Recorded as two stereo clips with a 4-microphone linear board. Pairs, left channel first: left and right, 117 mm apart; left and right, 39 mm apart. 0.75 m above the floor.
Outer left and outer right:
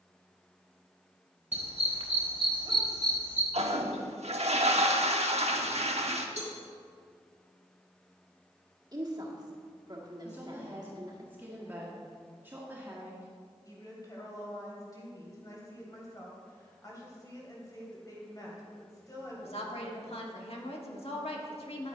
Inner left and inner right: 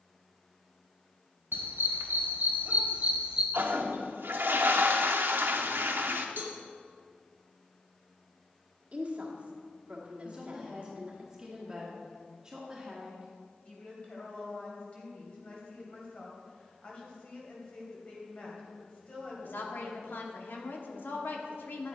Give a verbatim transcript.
Insults from The Top of the Head themselves. and Skin and Bone. Chop the herring. Even if Carol or Ryan's do meet and I see it myself, I shall see it and say that they've met, but still I will Was support operated upon for hemorrhoids and was all right for three months.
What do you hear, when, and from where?
1.5 s a dog barking: 85° right, 1.9 m; by 3.4 s 20° right (ahead or behind), 1.7 m
3.5 s a toilet flushing: 75° right (ahead or behind), 0.9 m
6.4 s a cowbell: 70° right (ahead or behind), 1.6 m
8.9 s a woman speaking: 40° right (ahead or behind), 1.7 m
10.2 s a woman speaking: 20° right (ahead or behind), 1.8 m
13.7 s a woman speaking: 30° left (ahead or behind), 3 m
19.4 s a woman speaking: 65° left (ahead or behind), 1.6 m